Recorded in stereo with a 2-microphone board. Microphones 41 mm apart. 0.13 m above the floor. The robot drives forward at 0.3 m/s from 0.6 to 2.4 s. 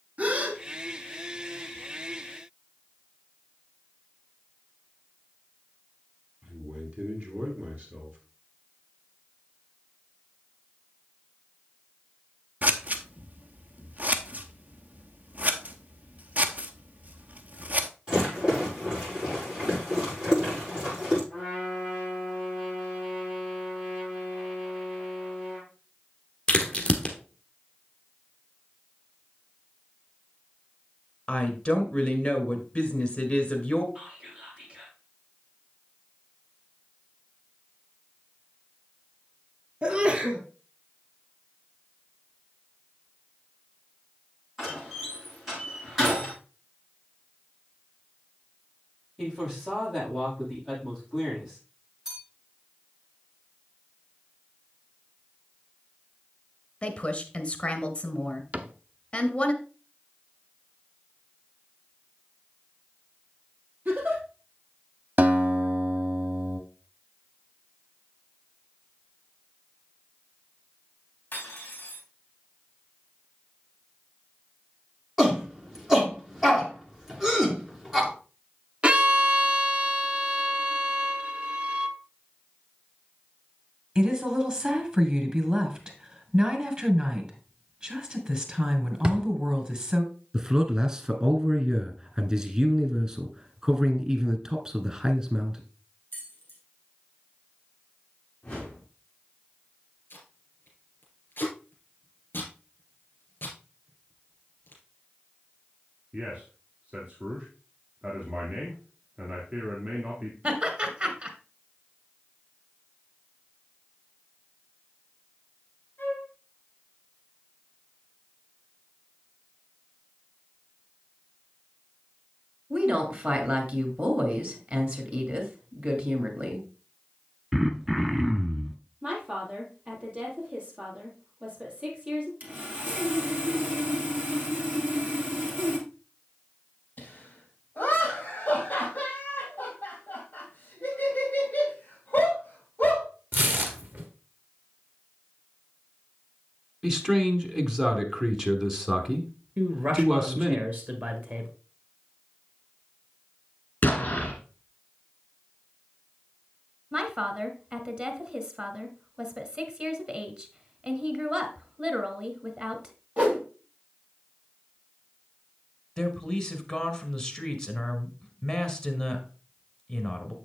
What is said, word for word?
I went and enjoyed myself. I don't really know what business it is of your... He foresaw that walk with the utmost clearness. They pushed and scrambled some more. And one... It is a little sad for you to be left, night after night, just at this time when all the world is so... The flood lasts for over a year and is universal, covering even the tops of the highest mountain. Yes, said Scrooge. That is my name, and I fear it may not be... We don't fight like you boys, answered Edith, good-humoredly. My father, at the death of his father, was but six years... A strange, exotic creature, this Saki. Two Russian chairs stood by the table. My father, at the death of his father, was but six years of age, and he grew up, literally, without... Their police have gone from the streets and are massed in the... Inaudible.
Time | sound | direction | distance
0.2 | a gasp | 40° right (ahead or behind) | 0.9 m
6.4 | a man speaking | 55° right (ahead or behind) | 2.5 m
12.6 | scissors | 40° right (ahead or behind) | 0.7 m
18.1 | a rattle | 20° right (ahead or behind) | 6.5 m
21.3 | a trumpet | 10° right (ahead or behind) | 5 m
26.5 | a crack | 30° left (ahead or behind) | 1.3 m
31.3 | a woman speaking | 25° left (ahead or behind) | 1.6 m
34.0 | whispering | 25° right (ahead or behind) | 3 m
39.8 | a sneeze | 30° right (ahead or behind) | 2.5 m
44.6 | a door slam | 5° right (ahead or behind) | 6.5 m
49.2 | a man speaking | 5° right (ahead or behind) | 6 m
52.0 | a bell | 10° right (ahead or behind) | 6 m
56.8 | a woman speaking | 25° left (ahead or behind) | 1.2 m
58.5 | a cupboard door | 40° right (ahead or behind) | 0.6 m
63.9 | a giggle | 50° right (ahead or behind) | 2.5 m
65.2 | a guitar | 60° right (ahead or behind) | 1.7 m
71.3 | cutlery clinking | 50° left (ahead or behind) | 3.5 m
75.2 | a shout | 10° right (ahead or behind) | 2.5 m
78.8 | a violin | 30° right (ahead or behind) | 0.6 m
84.0 | a woman speaking | 30° right (ahead or behind) | 1.8 m
89.0 | a drawer | 25° right (ahead or behind) | 1.0 m
90.3 | a man speaking | 20° right (ahead or behind) | 1.4 m
96.1 | keys jangling | 45° left (ahead or behind) | 3.5 m
98.4 | a whoosh | 20° left (ahead or behind) | 3.5 m
100.1 | tape being pulled | 60° left (ahead or behind) | 3.5 m
106.1 | a man speaking | 30° right (ahead or behind) | 1.8 m
110.4 | laughter | 35° right (ahead or behind) | 1.7 m
116.0 | a flute | 60° left (ahead or behind) | 3.5 m
122.7 | a woman speaking | 45° right (ahead or behind) | 2 m
127.5 | throat clearing | 5° right (ahead or behind) | 0.7 m
129.0 | a woman speaking | 30° right (ahead or behind) | 3.5 m
132.4 | sawing | 40° right (ahead or behind) | 2 m
137.0 | laughter | 40° left (ahead or behind) | 4 m
143.3 | tearing paper | 60° right (ahead or behind) | 1.2 m
146.8 | a man speaking | 15° right (ahead or behind) | 1.1 m
149.6 | a man speaking | 50° right (ahead or behind) | 1.8 m
153.8 | an explosion | 45° left (ahead or behind) | 2 m
156.9 | a woman speaking | 30° right (ahead or behind) | 1.2 m
163.2 | a whoosh | 35° right (ahead or behind) | 2.5 m
166.0 | a man speaking | 15° left (ahead or behind) | 1.2 m